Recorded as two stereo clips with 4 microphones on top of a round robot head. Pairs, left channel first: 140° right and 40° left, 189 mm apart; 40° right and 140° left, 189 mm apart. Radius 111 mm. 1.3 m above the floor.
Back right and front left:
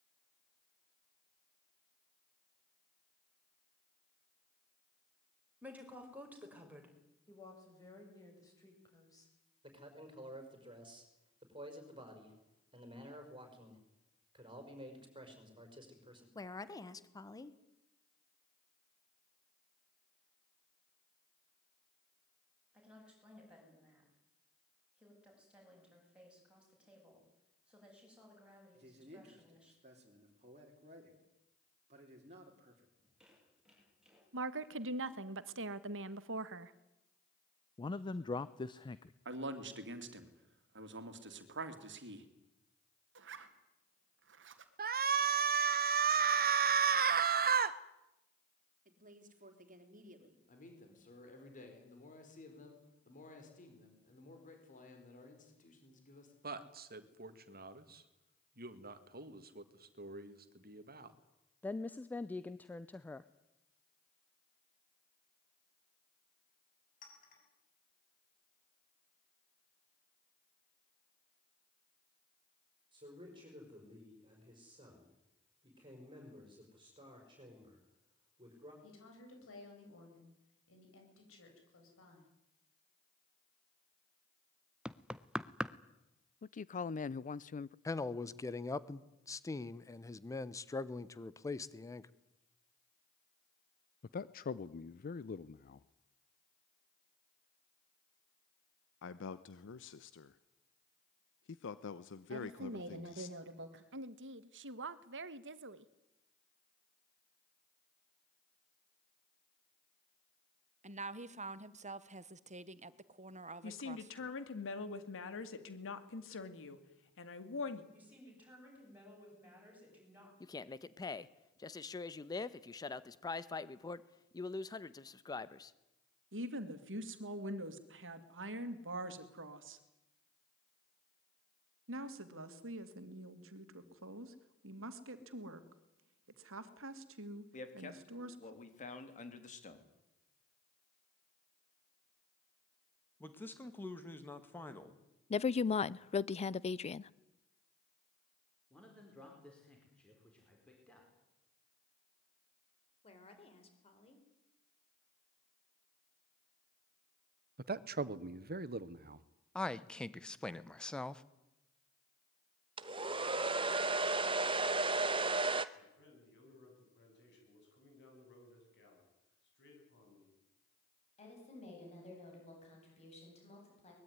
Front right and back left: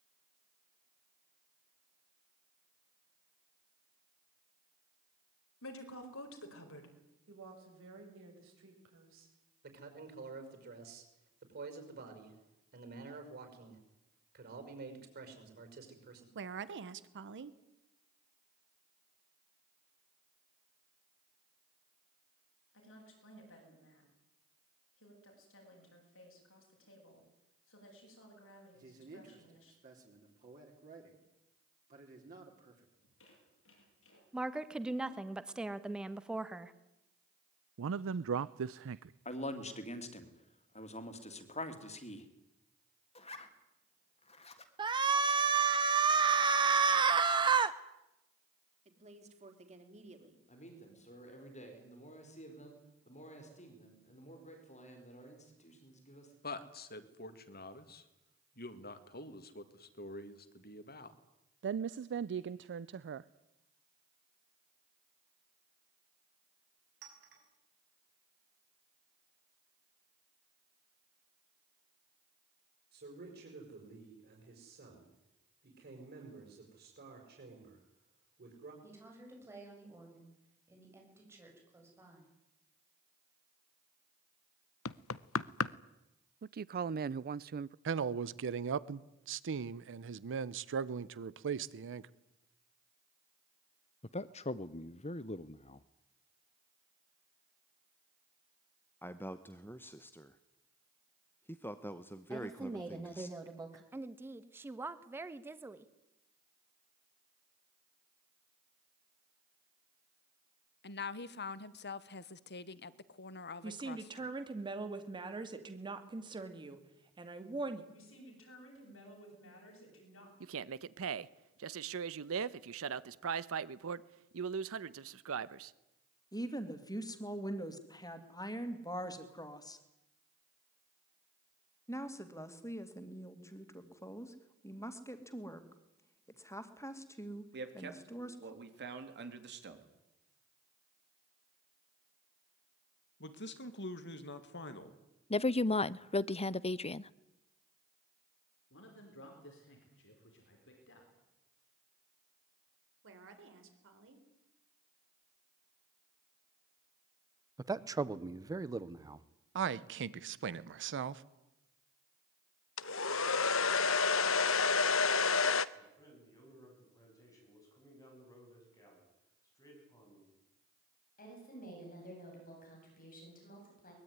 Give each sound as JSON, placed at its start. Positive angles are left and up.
{"t": 5.6, "sound": "a woman speaking", "azimuth_deg": -45, "distance_m": 4.5}
{"t": 7.3, "sound": "a woman speaking", "azimuth_deg": 145, "distance_m": 8.5}
{"t": 9.6, "sound": "a man speaking", "azimuth_deg": 105, "distance_m": 6.0}
{"t": 16.4, "sound": "a woman speaking", "azimuth_deg": 150, "distance_m": 1.4}
{"t": 22.7, "sound": "a woman speaking", "azimuth_deg": -45, "distance_m": 9.0}
{"t": 28.7, "sound": "a man speaking", "azimuth_deg": 95, "distance_m": 3.0}
{"t": 33.0, "sound": "a squeak", "azimuth_deg": -50, "distance_m": 9.5}
{"t": 34.3, "sound": "a woman speaking", "azimuth_deg": 55, "distance_m": 1.4}
{"t": 37.8, "sound": "a man speaking", "azimuth_deg": 150, "distance_m": 0.6}
{"t": 39.2, "sound": "a man speaking", "azimuth_deg": 15, "distance_m": 2.5}
{"t": 43.1, "sound": "a zipper", "azimuth_deg": 20, "distance_m": 2.0}
{"t": 44.8, "sound": "a shout", "azimuth_deg": 75, "distance_m": 0.7}
{"t": 48.9, "sound": "a woman speaking", "azimuth_deg": 85, "distance_m": 3.5}
{"t": 50.5, "sound": "a man speaking", "azimuth_deg": -95, "distance_m": 4.5}
{"t": 56.4, "sound": "a man speaking", "azimuth_deg": 0, "distance_m": 2.0}
{"t": 61.6, "sound": "a woman speaking", "azimuth_deg": 140, "distance_m": 0.7}
{"t": 67.0, "sound": "a clink", "azimuth_deg": 175, "distance_m": 7.0}
{"t": 72.9, "sound": "a man speaking", "azimuth_deg": 105, "distance_m": 5.5}
{"t": 78.8, "sound": "a woman speaking", "azimuth_deg": -140, "distance_m": 8.0}
{"t": 84.8, "sound": "knocking", "azimuth_deg": -45, "distance_m": 0.7}
{"t": 86.4, "sound": "a man speaking", "azimuth_deg": 175, "distance_m": 0.7}
{"t": 87.8, "sound": "a man speaking", "azimuth_deg": 145, "distance_m": 1.0}
{"t": 94.0, "sound": "a man speaking", "azimuth_deg": -95, "distance_m": 0.6}
{"t": 99.0, "sound": "a man speaking", "azimuth_deg": -120, "distance_m": 0.8}
{"t": 102.3, "sound": "a woman speaking", "azimuth_deg": 70, "distance_m": 2.0}
{"t": 103.9, "sound": "a woman speaking", "azimuth_deg": 65, "distance_m": 1.2}
{"t": 110.8, "sound": "a woman speaking", "azimuth_deg": -10, "distance_m": 1.1}
{"t": 113.6, "sound": "a woman speaking", "azimuth_deg": -150, "distance_m": 2.5}
{"t": 117.9, "sound": "a woman speaking", "azimuth_deg": -45, "distance_m": 9.5}
{"t": 120.4, "sound": "a man speaking", "azimuth_deg": 150, "distance_m": 1.0}
{"t": 126.3, "sound": "a woman speaking", "azimuth_deg": 30, "distance_m": 2.5}
{"t": 131.9, "sound": "a woman speaking", "azimuth_deg": 35, "distance_m": 2.0}
{"t": 137.5, "sound": "a man speaking", "azimuth_deg": 170, "distance_m": 3.0}
{"t": 143.2, "sound": "a man speaking", "azimuth_deg": -60, "distance_m": 2.5}
{"t": 145.3, "sound": "a woman speaking", "azimuth_deg": -90, "distance_m": 0.7}
{"t": 148.7, "sound": "a man speaking", "azimuth_deg": -55, "distance_m": 5.0}
{"t": 153.0, "sound": "a woman speaking", "azimuth_deg": 160, "distance_m": 4.5}
{"t": 157.6, "sound": "a man speaking", "azimuth_deg": 70, "distance_m": 1.0}
{"t": 159.6, "sound": "a man speaking", "azimuth_deg": 135, "distance_m": 1.1}
{"t": 162.8, "sound": "a hair dryer", "azimuth_deg": -25, "distance_m": 0.7}
{"t": 165.8, "sound": "a man speaking", "azimuth_deg": -110, "distance_m": 10.0}
{"t": 171.2, "sound": "a woman speaking", "azimuth_deg": -85, "distance_m": 9.0}